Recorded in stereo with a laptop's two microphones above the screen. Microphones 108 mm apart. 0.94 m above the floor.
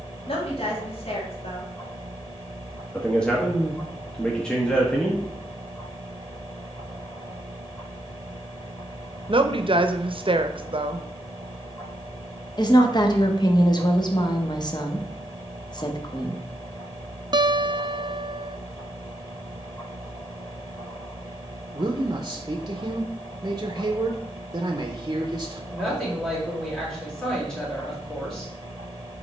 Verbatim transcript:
Nobody dies in hysterics, though. Nothing has happened to make you change that opinion? Nobody dies in hysterics, though. Is not that your opinion as well as mine, my son? Said the Queen. Will you not speak to him, Major Hayward, that I may hear his tone? Nothing like when we actually saw each other, of course.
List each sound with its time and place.
0.3 s a woman speaking: 60° left (ahead or behind), 2 m
2.9 s a man speaking: 10° left (ahead or behind), 1.1 m
9.3 s a woman speaking: 55° right (ahead or behind), 0.5 m
12.6 s a woman speaking: 40° left (ahead or behind), 1.1 m
17.3 s a guitar: 40° right (ahead or behind), 0.5 m
21.7 s a man speaking: 40° right (ahead or behind), 0.6 m
25.7 s a woman speaking: 5° left (ahead or behind), 3.5 m